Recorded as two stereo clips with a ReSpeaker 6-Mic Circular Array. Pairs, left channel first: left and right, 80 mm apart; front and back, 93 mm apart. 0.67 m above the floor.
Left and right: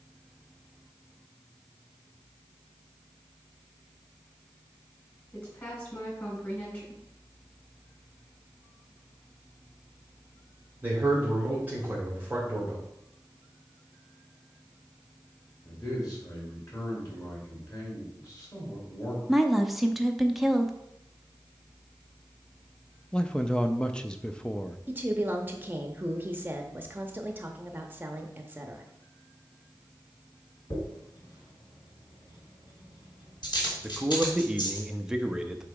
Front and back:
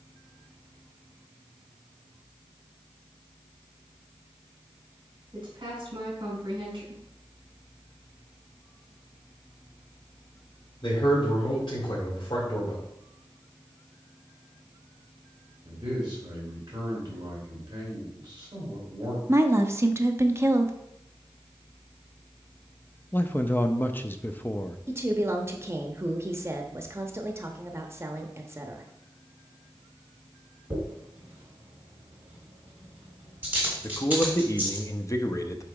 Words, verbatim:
It's past my comprehension. They heard the remote tinkling of a front doorbell. At this, I returned to my companion somewhat warmly. My love seemed to have been killed. Life went on much as before. He too belonged to Cain, who, he said, was constantly talking about selling, et cetera. The cool of the evening invigorated the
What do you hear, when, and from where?
5.3 s a woman speaking: 150° left, 4 m
10.8 s a man speaking: 25° right, 2.5 m
15.7 s a man speaking: 135° left, 4 m
19.3 s a woman speaking: 175° right, 0.6 m
23.1 s a man speaking: 25° left, 0.5 m
24.9 s a woman speaking: 135° right, 0.8 m
30.7 s a dropped coin: 110° left, 3 m
33.8 s a man speaking: 15° right, 0.7 m